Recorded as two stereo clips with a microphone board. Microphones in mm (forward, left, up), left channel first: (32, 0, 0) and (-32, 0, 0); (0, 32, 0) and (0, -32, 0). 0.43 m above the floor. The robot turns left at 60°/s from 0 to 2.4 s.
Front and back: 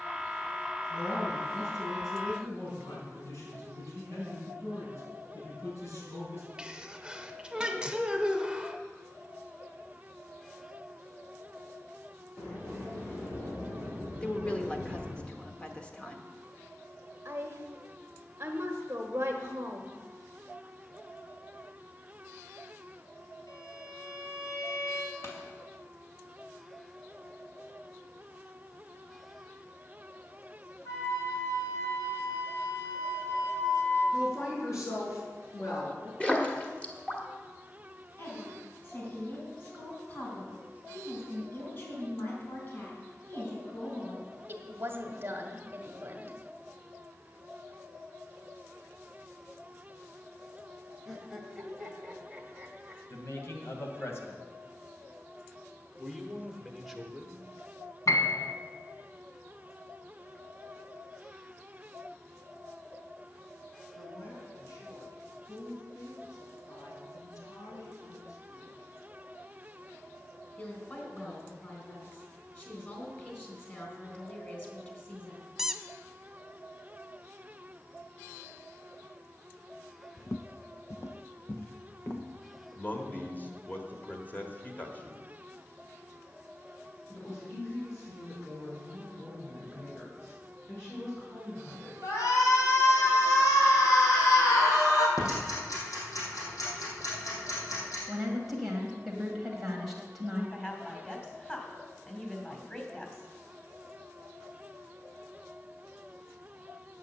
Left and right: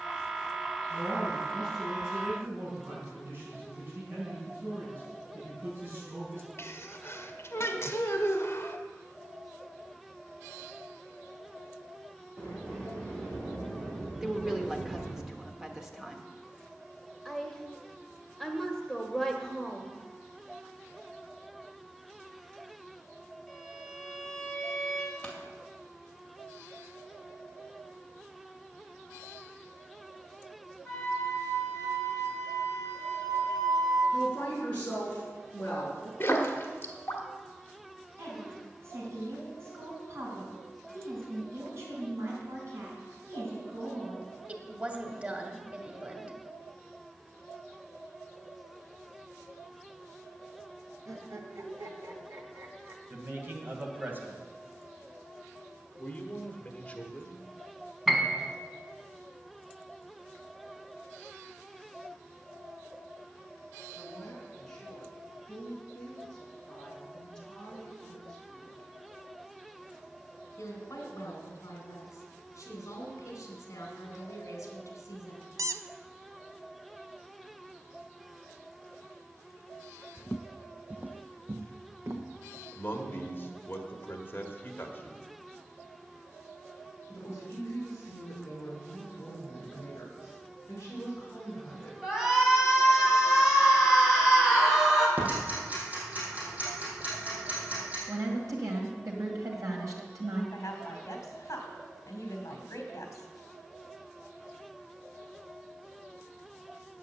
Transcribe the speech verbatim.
Well, when it comes to insulation, multiplying conditions can be handy for flooring. If you put just small bits They were really like cousins to him at this time. I... I must go right home. You'll find yourself, well... Edward, said he was called Pablo. He has been ill-treating my poor cat. He is a cruel boy. It wasn't done in England. The making of a present. Were you one of many children? Feeling quite well, replied Rex. She was all impatience now for a delirious winter season. Among these was the Princess Hitachi. It was easy to see that they were both lonely creators, and she was kind-hearted. When I looked again, the group had vanished. Tonight I have my guess. Ha! And even my great guess.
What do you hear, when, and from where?
0.9 s a man speaking: 55° left, 6.5 m; by 6.5 s 35° right, 6.5 m
6.6 s a sneeze: 110° left, 1.2 m
12.4 s a sliding door: 45° right, 6.5 m
14.2 s a woman speaking: 20° right, 1.1 m
17.2 s a woman speaking: 165° right, 1.1 m
23.5 s a violin: 5° left, 2 m
25.2 s a pop: 20° left, 2.5 m
30.9 s a flute: 10° left, 6.5 m
34.1 s a woman speaking: 25° left, 5.5 m
36.2 s a splash: 60° left, 1.5 m
38.2 s a woman speaking: 50° right, 4.5 m
44.5 s a woman speaking: 145° right, 1.6 m
51.0 s laughter: 95° right, 1.9 m
53.1 s a man speaking: 35° right, 2 m
56.0 s a man speaking: 100° left, 1.4 m
58.1 s a piano: 5° right, 1.3 m
64.0 s a woman speaking: 15° left, 4 m
70.6 s a woman speaking: 55° left, 3.5 m
75.6 s a squeak: 100° right, 0.5 m
80.2 s footsteps: 35° left, 0.7 m; by 82.2 s 50° right, 1.9 m
82.7 s a man speaking: 45° left, 1.7 m
87.1 s a woman speaking: 40° left, 5 m
92.0 s a shout: 5° right, 4 m
95.2 s ticking: 25° right, 4.5 m
98.1 s a woman speaking: 90° right, 2 m
100.5 s a woman speaking: 65° left, 3 m